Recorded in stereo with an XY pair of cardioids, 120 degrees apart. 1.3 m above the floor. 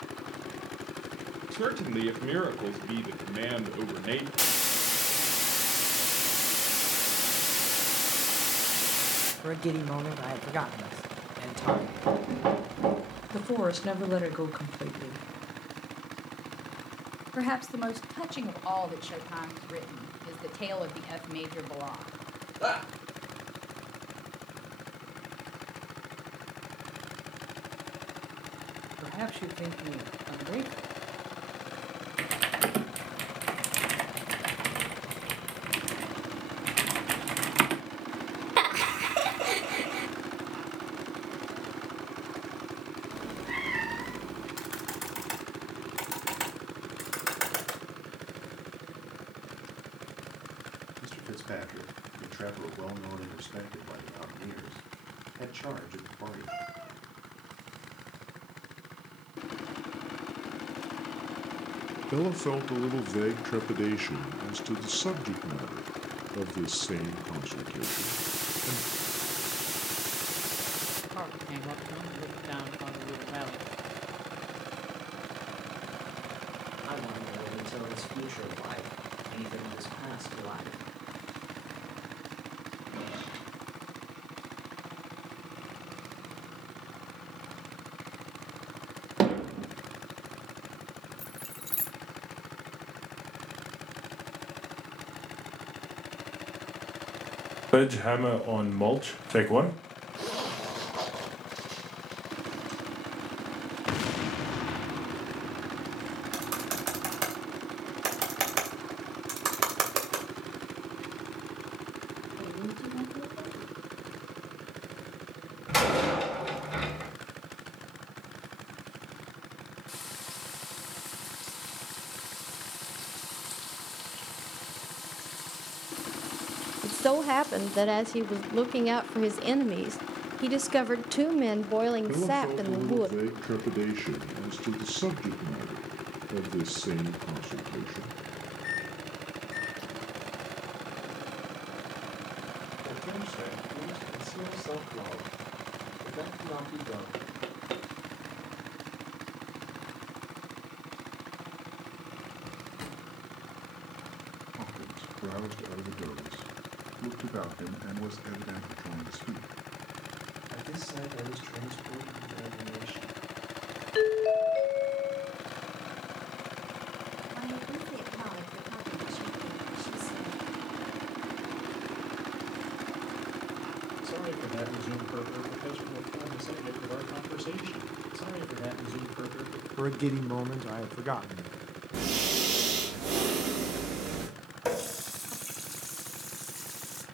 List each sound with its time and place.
1.5 s a man speaking: 60° right, 1.5 m
4.4 s a hiss: straight ahead, 1.6 m
9.4 s a man speaking: 20° right, 0.9 m
11.6 s hammering: 65° right, 1.6 m
13.3 s a woman speaking: 10° left, 1.5 m
17.4 s a woman speaking: 5° left, 1.4 m
22.6 s a shout: 20° right, 5 m
29.0 s a man speaking: 60° right, 1.4 m
32.2 s typing on a keyboard: 45° right, 0.7 m
38.6 s laughter: 65° right, 0.9 m
43.1 s a cat meowing: 20° right, 1.4 m
44.6 s typing on a keyboard: 10° right, 5 m
51.0 s a man speaking: 45° right, 3 m
56.5 s a cat meowing: 20° right, 2.0 m
62.1 s a man speaking: 5° right, 0.7 m
67.8 s a hiss: 10° right, 1.2 m
71.1 s a man speaking: 15° right, 1.5 m
76.9 s a man speaking: 60° right, 2.5 m
82.7 s a drawer: 50° right, 2.5 m
89.2 s hammering: 50° right, 1.8 m
91.2 s keys jangling: 10° left, 0.8 m
97.7 s hammering: straight ahead, 1.5 m
100.2 s a zipper: 20° right, 4.5 m
103.9 s an explosion: 55° left, 0.5 m
106.3 s typing on a keyboard: 60° right, 2.5 m
112.4 s a woman speaking: 30° right, 3 m
115.7 s a door slam: 15° right, 5.5 m
119.9 s frying: 20° left, 1.4 m
126.8 s a woman speaking: 10° right, 0.6 m
132.1 s a man speaking: 50° right, 1.1 m
138.6 s a microwave: 55° left, 0.9 m
142.8 s a man speaking: 15° right, 4.5 m
147.1 s knocking: 65° right, 1.1 m
152.4 s a drawer: 45° left, 2 m
154.6 s a man speaking: 45° right, 1.9 m
160.5 s a man speaking: 25° right, 4 m
163.9 s a doorbell: 60° left, 1.0 m
167.3 s a woman speaking: 40° right, 2 m
174.0 s a man speaking: straight ahead, 2.5 m
178.1 s a man speaking: 35° right, 2.5 m
179.8 s a man speaking: 5° right, 0.6 m
181.9 s breathing: 65° right, 2 m
184.7 s a running tap: 10° right, 1.7 m